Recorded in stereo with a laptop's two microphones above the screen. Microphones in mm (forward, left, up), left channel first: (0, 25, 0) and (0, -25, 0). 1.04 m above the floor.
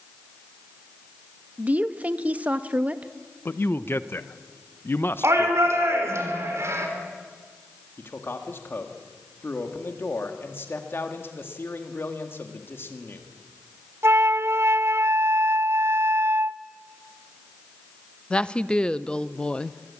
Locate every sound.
1.6 s a woman speaking: 30° right (ahead or behind), 1.1 m
3.5 s a man speaking: 50° left (ahead or behind), 0.8 m
5.2 s a shout: 65° right (ahead or behind), 4 m
8.0 s a man speaking: 50° left (ahead or behind), 2 m
14.0 s a flute: 55° right (ahead or behind), 0.6 m
18.3 s a woman speaking: 20° left (ahead or behind), 0.7 m